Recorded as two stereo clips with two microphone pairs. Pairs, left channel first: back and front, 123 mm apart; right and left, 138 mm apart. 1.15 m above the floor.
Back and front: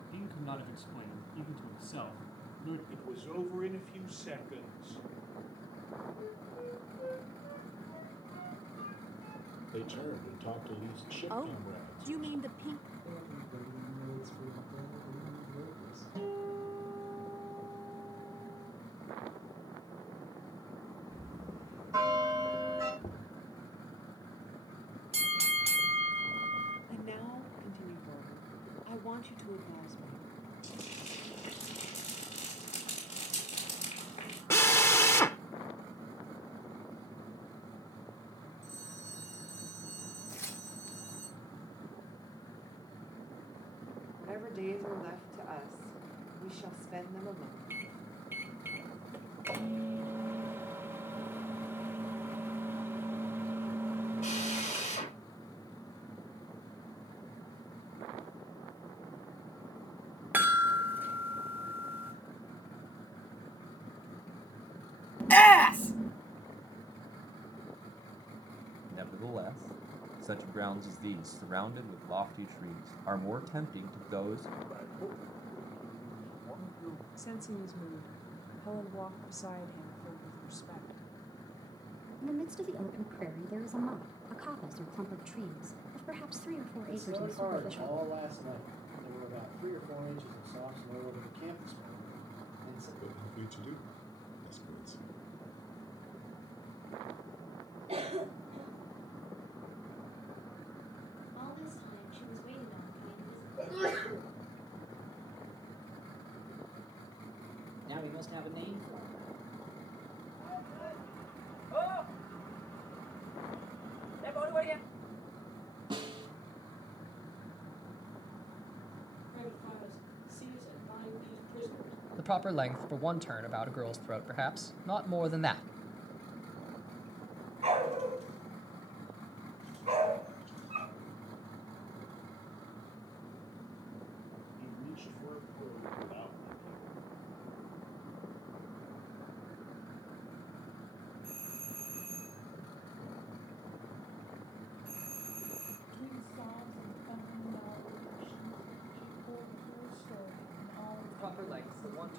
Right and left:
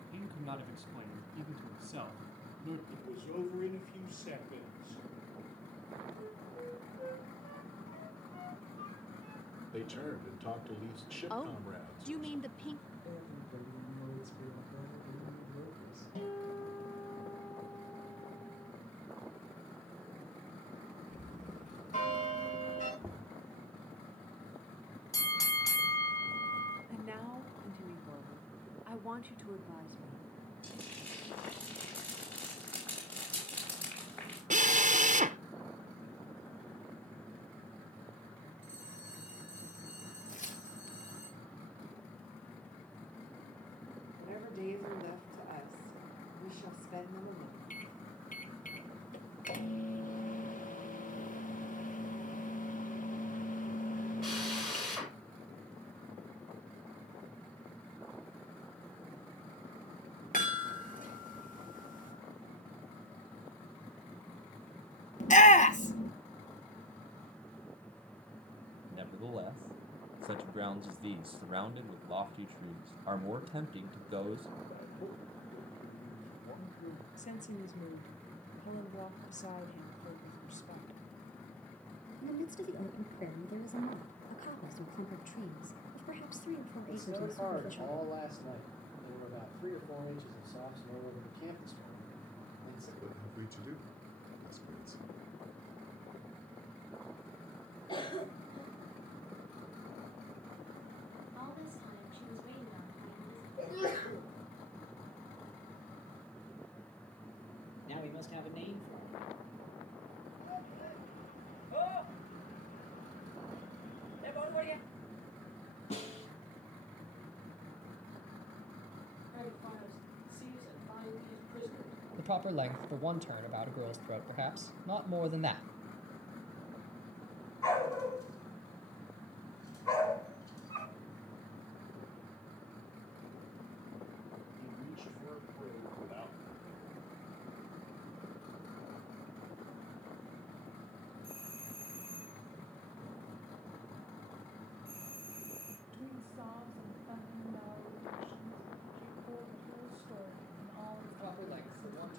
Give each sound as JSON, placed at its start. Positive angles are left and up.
{"t": 0.1, "sound": "a man speaking", "azimuth_deg": 155, "distance_m": 1.7}
{"t": 2.9, "sound": "a man speaking", "azimuth_deg": -90, "distance_m": 3.5}
{"t": 6.1, "sound": "a flute", "azimuth_deg": -150, "distance_m": 7.0}
{"t": 9.7, "sound": "a man speaking", "azimuth_deg": -175, "distance_m": 3.0}
{"t": 11.3, "sound": "a woman speaking", "azimuth_deg": -35, "distance_m": 0.5}
{"t": 13.1, "sound": "a woman speaking", "azimuth_deg": -40, "distance_m": 3.5}
{"t": 16.1, "sound": "a guitar", "azimuth_deg": -65, "distance_m": 4.0}
{"t": 21.1, "sound": "a bell", "azimuth_deg": -65, "distance_m": 5.0}
{"t": 23.0, "sound": "knocking", "azimuth_deg": 175, "distance_m": 1.5}
{"t": 25.1, "sound": "a bell", "azimuth_deg": -30, "distance_m": 1.4}
{"t": 26.9, "sound": "a woman speaking", "azimuth_deg": 170, "distance_m": 1.1}
{"t": 30.6, "sound": "frying", "azimuth_deg": -170, "distance_m": 6.0}
{"t": 34.5, "sound": "a drill", "azimuth_deg": 110, "distance_m": 0.6}
{"t": 38.6, "sound": "a bell", "azimuth_deg": 175, "distance_m": 9.0}
{"t": 40.3, "sound": "tearing paper", "azimuth_deg": -115, "distance_m": 1.8}
{"t": 44.2, "sound": "a woman speaking", "azimuth_deg": -90, "distance_m": 4.5}
{"t": 47.7, "sound": "a microwave", "azimuth_deg": -75, "distance_m": 1.2}
{"t": 54.2, "sound": "a drill", "azimuth_deg": 180, "distance_m": 6.5}
{"t": 60.3, "sound": "a chime", "azimuth_deg": -80, "distance_m": 4.0}
{"t": 65.2, "sound": "a shout", "azimuth_deg": -105, "distance_m": 1.5}
{"t": 68.9, "sound": "a man speaking", "azimuth_deg": 50, "distance_m": 0.9}
{"t": 74.6, "sound": "a man speaking", "azimuth_deg": -105, "distance_m": 1.6}
{"t": 77.2, "sound": "a woman speaking", "azimuth_deg": -120, "distance_m": 1.6}
{"t": 82.2, "sound": "a woman speaking", "azimuth_deg": -85, "distance_m": 1.7}
{"t": 86.9, "sound": "a man speaking", "azimuth_deg": -40, "distance_m": 4.5}
{"t": 93.0, "sound": "a man speaking", "azimuth_deg": 165, "distance_m": 3.5}
{"t": 97.9, "sound": "a cough", "azimuth_deg": -35, "distance_m": 2.5}
{"t": 101.3, "sound": "a woman speaking", "azimuth_deg": -165, "distance_m": 9.5}
{"t": 103.6, "sound": "a sneeze", "azimuth_deg": -95, "distance_m": 4.5}
{"t": 107.8, "sound": "a man speaking", "azimuth_deg": -55, "distance_m": 3.5}
{"t": 110.4, "sound": "a shout", "azimuth_deg": -110, "distance_m": 2.5}
{"t": 115.9, "sound": "a snare drum", "azimuth_deg": -55, "distance_m": 5.5}
{"t": 119.3, "sound": "a man speaking", "azimuth_deg": -165, "distance_m": 10.0}
{"t": 122.2, "sound": "a man speaking", "azimuth_deg": 90, "distance_m": 0.8}
{"t": 127.6, "sound": "a dog barking", "azimuth_deg": -25, "distance_m": 3.0}
{"t": 134.6, "sound": "a man speaking", "azimuth_deg": -175, "distance_m": 9.0}
{"t": 141.2, "sound": "a doorbell", "azimuth_deg": 170, "distance_m": 7.0}
{"t": 145.9, "sound": "a woman speaking", "azimuth_deg": 165, "distance_m": 2.0}
{"t": 151.1, "sound": "a man speaking", "azimuth_deg": -80, "distance_m": 4.0}